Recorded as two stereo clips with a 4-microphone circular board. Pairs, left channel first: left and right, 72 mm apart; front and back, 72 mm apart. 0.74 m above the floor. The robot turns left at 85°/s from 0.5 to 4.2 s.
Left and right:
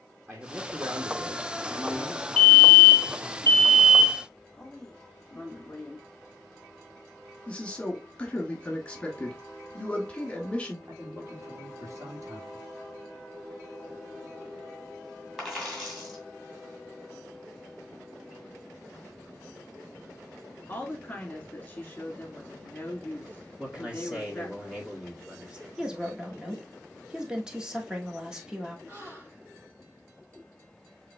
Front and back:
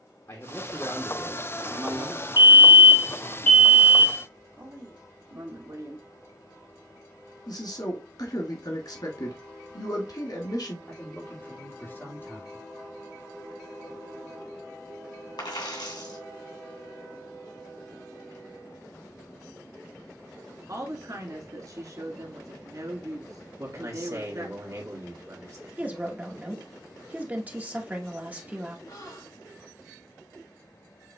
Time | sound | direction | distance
0.3 | a man speaking | 45° right | 0.8 m
2.4 | a fire alarm | 165° left | 1.8 m
4.5 | a woman speaking | 170° left | 1.6 m
7.5 | a man speaking | 20° left | 1.4 m
10.9 | a man speaking | 55° right | 2 m
15.4 | a dropped coin | 5° right | 2.5 m
20.7 | a woman speaking | 155° left | 1.7 m
23.6 | a man speaking | 160° right | 1.6 m
25.8 | a woman speaking | 150° right | 0.9 m
28.9 | a gasp | 25° right | 3.5 m